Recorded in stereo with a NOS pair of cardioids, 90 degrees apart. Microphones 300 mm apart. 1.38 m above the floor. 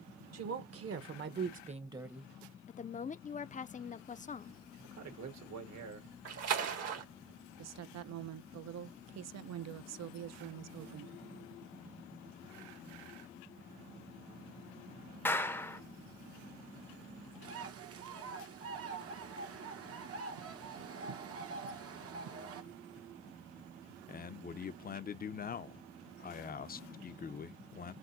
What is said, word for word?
She won't care for my boots being dirty. At the moment you are passing the Poisson. Caught a glimpse of white hair. Just at that moment, the little casement window of Sylvia's room was open. And what do you plan to do now? I asked eagerly,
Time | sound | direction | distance
0.3 | a woman speaking | 60° right | 1.4 m
2.7 | a woman speaking | 25° left | 0.6 m
4.8 | a man speaking | 65° right | 1.7 m
6.2 | a splash | 55° right | 1.5 m
7.6 | a woman speaking | 60° right | 0.7 m
15.2 | a clap | 5° left | 0.7 m
17.4 | a bird | 50° right | 1.0 m
24.1 | a man speaking | 30° left | 0.6 m